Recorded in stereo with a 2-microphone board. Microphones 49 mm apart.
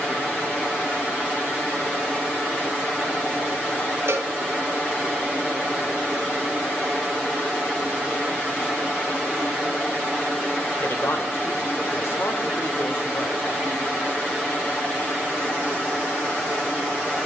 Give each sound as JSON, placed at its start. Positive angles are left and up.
{"t": 4.1, "sound": "a cowbell", "side_deg": -65, "distance_m": 1.1}
{"t": 10.8, "sound": "a man speaking", "side_deg": 70, "distance_m": 2.0}